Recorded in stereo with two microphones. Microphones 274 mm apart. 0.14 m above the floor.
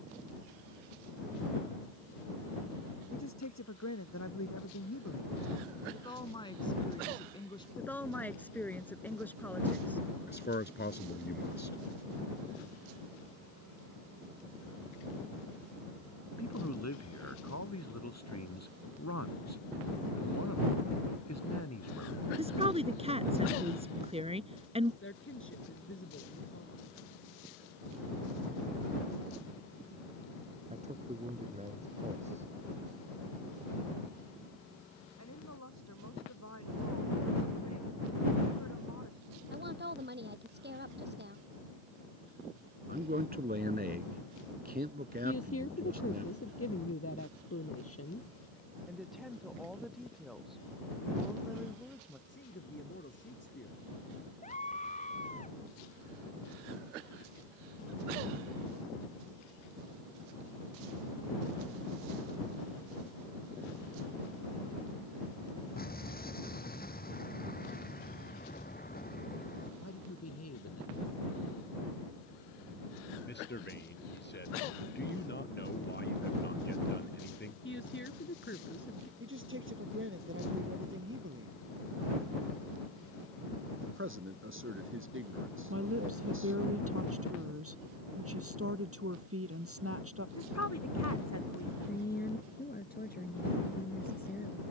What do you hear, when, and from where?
3.1 s a man speaking: 75° left (ahead or behind)
5.9 s a woman speaking: 20° left (ahead or behind)
7.8 s a woman speaking: 5° left (ahead or behind)
10.3 s a man speaking: 40° left (ahead or behind)
16.4 s a man speaking: 70° left (ahead or behind)
22.4 s a woman speaking: 20° right (ahead or behind)
25.0 s a woman speaking: 50° left (ahead or behind)
30.7 s a man speaking: 25° right (ahead or behind)
35.2 s a woman speaking: 70° left (ahead or behind)
39.5 s a woman speaking: 40° right (ahead or behind)
42.9 s a man speaking: 35° right (ahead or behind)
45.2 s a woman speaking: 55° left (ahead or behind)
48.9 s a woman speaking: centre (ahead or behind)
52.3 s a man speaking: 40° left (ahead or behind)
54.4 s a scream: 25° left (ahead or behind)
65.8 s an explosion: 35° left (ahead or behind)
69.8 s a man speaking: 60° left (ahead or behind)
73.2 s a man speaking: 40° left (ahead or behind)
77.6 s a woman speaking: 45° left (ahead or behind)
79.2 s a man speaking: 45° right (ahead or behind)
83.8 s a man speaking: 45° right (ahead or behind)
85.7 s a woman speaking: 55° right (ahead or behind)
90.4 s a woman speaking: 65° left (ahead or behind)
91.9 s a woman speaking: 35° left (ahead or behind)